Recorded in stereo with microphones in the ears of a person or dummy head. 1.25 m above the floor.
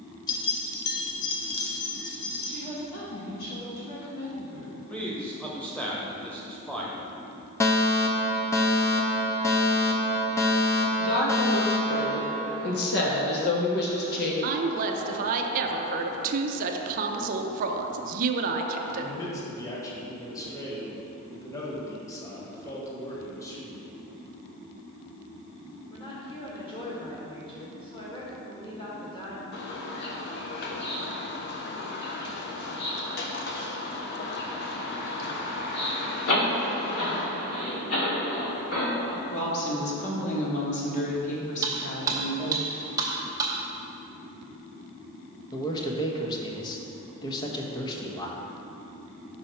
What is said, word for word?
She has nothing in show to recommend you. Please understand that this is final. Doctor looks grave and sad, as though he wished to change. I'm blessed if I ever heard of two such pompous old frauds as you and I, In the Captain. midst of the action, he went astray, with another being beside who fell to work in mischieving. We're not here on a joyride, Major, so I reckon we'll leave out the diamond. Robson was fumbling among some dirty papers he had in the folder. The worst of bakers is, they're such a thirsty lot.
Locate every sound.
0.3 s keys jangling: 20° left (ahead or behind), 0.6 m; by 2.6 s 75° left (ahead or behind), 1.7 m
2.5 s a woman speaking: 70° left (ahead or behind), 1.6 m
4.9 s a man speaking: 5° left (ahead or behind), 1.2 m
7.6 s a fire alarm: 20° left (ahead or behind), 0.9 m
11.0 s a woman speaking: 60° left (ahead or behind), 1.4 m
14.4 s a woman speaking: 45° right (ahead or behind), 0.6 m
19.0 s a man speaking: 20° left (ahead or behind), 1.7 m
25.9 s a woman speaking: 25° left (ahead or behind), 1.9 m
29.5 s a bird: 55° left (ahead or behind), 0.7 m
36.3 s a door slam: 80° left, 2.5 m
39.3 s a woman speaking: 40° left (ahead or behind), 1.9 m
41.6 s cutlery clinking: 20° right (ahead or behind), 0.8 m
45.5 s a man speaking: 25° left (ahead or behind), 1.0 m